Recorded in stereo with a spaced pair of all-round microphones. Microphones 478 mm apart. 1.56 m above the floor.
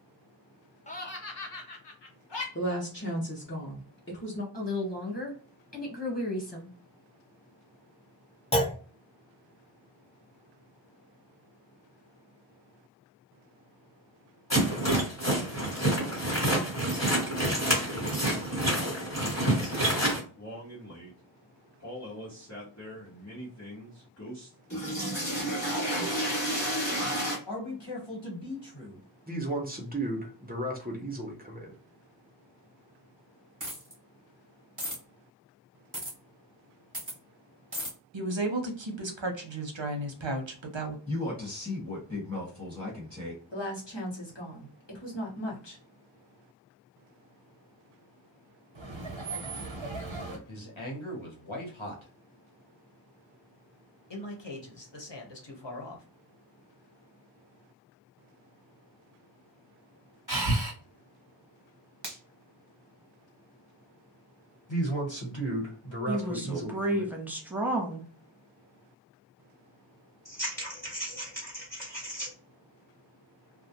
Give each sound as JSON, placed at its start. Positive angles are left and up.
{"t": 0.9, "sound": "laughter", "side_deg": 15, "distance_m": 0.6}
{"t": 2.5, "sound": "a woman speaking", "side_deg": 25, "distance_m": 0.6}
{"t": 4.5, "sound": "a woman speaking", "side_deg": 20, "distance_m": 1.0}
{"t": 8.5, "sound": "a clunk", "side_deg": 15, "distance_m": 0.6}
{"t": 14.5, "sound": "a rattle", "side_deg": 35, "distance_m": 1.7}
{"t": 20.4, "sound": "a man speaking", "side_deg": 30, "distance_m": 1.0}
{"t": 24.7, "sound": "a toilet flushing", "side_deg": 40, "distance_m": 1.5}
{"t": 27.5, "sound": "a man speaking", "side_deg": 70, "distance_m": 1.4}
{"t": 29.3, "sound": "a man speaking", "side_deg": -20, "distance_m": 0.6}
{"t": 33.6, "sound": "a dropped coin", "side_deg": -40, "distance_m": 1.1}
{"t": 38.1, "sound": "a woman speaking", "side_deg": -70, "distance_m": 0.7}
{"t": 41.1, "sound": "a man speaking", "side_deg": 5, "distance_m": 1.4}
{"t": 43.5, "sound": "a woman speaking", "side_deg": 60, "distance_m": 1.1}
{"t": 48.8, "sound": "laughter", "side_deg": -80, "distance_m": 0.8}
{"t": 50.5, "sound": "a man speaking", "side_deg": 85, "distance_m": 1.0}
{"t": 54.1, "sound": "a man speaking", "side_deg": 65, "distance_m": 0.9}
{"t": 60.3, "sound": "breathing", "side_deg": 40, "distance_m": 1.7}
{"t": 62.0, "sound": "a finger snap", "side_deg": -55, "distance_m": 1.1}
{"t": 64.7, "sound": "a man speaking", "side_deg": 70, "distance_m": 1.3}
{"t": 66.1, "sound": "a woman speaking", "side_deg": -5, "distance_m": 0.7}
{"t": 70.2, "sound": "scissors", "side_deg": 5, "distance_m": 1.6}